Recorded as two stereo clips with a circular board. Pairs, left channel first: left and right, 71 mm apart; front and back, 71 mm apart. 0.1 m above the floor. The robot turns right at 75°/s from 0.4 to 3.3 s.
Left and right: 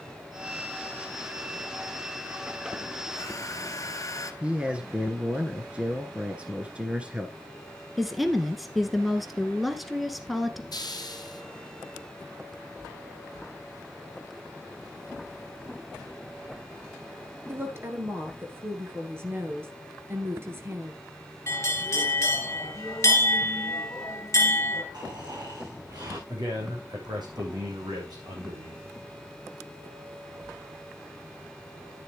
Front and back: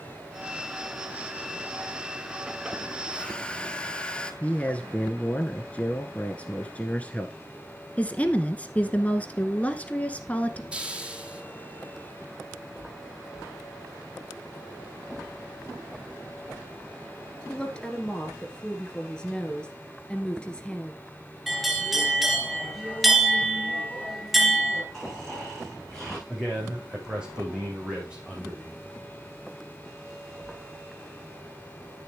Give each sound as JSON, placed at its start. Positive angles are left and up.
{"t": 3.1, "sound": "a hair dryer", "azimuth_deg": 60, "distance_m": 1.0}
{"t": 4.4, "sound": "a man speaking", "azimuth_deg": -40, "distance_m": 1.1}
{"t": 8.0, "sound": "a woman speaking", "azimuth_deg": 0, "distance_m": 1.1}
{"t": 10.7, "sound": "a hiss", "azimuth_deg": 105, "distance_m": 1.0}
{"t": 17.5, "sound": "a woman speaking", "azimuth_deg": -70, "distance_m": 1.7}
{"t": 21.5, "sound": "a bell", "azimuth_deg": 95, "distance_m": 1.8}
{"t": 24.9, "sound": "snoring", "azimuth_deg": -85, "distance_m": 6.5}
{"t": 26.3, "sound": "a man speaking", "azimuth_deg": -100, "distance_m": 5.0}